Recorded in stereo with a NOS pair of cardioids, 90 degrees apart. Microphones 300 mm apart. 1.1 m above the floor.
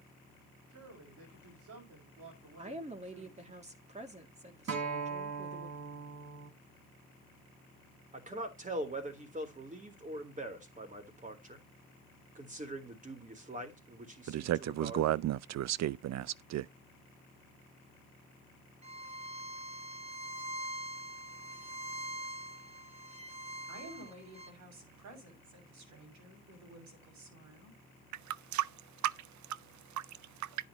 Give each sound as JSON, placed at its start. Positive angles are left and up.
{"t": 0.7, "sound": "a man speaking", "azimuth_deg": -65, "distance_m": 6.0}
{"t": 2.6, "sound": "a woman speaking", "azimuth_deg": -20, "distance_m": 2.5}
{"t": 4.7, "sound": "a guitar", "azimuth_deg": -55, "distance_m": 3.0}
{"t": 8.1, "sound": "a man speaking", "azimuth_deg": -25, "distance_m": 4.0}
{"t": 14.3, "sound": "a man speaking", "azimuth_deg": -60, "distance_m": 0.5}
{"t": 18.8, "sound": "a violin", "azimuth_deg": -20, "distance_m": 1.3}
{"t": 23.7, "sound": "a woman speaking", "azimuth_deg": -70, "distance_m": 7.0}
{"t": 28.1, "sound": "a running tap", "azimuth_deg": -70, "distance_m": 0.5}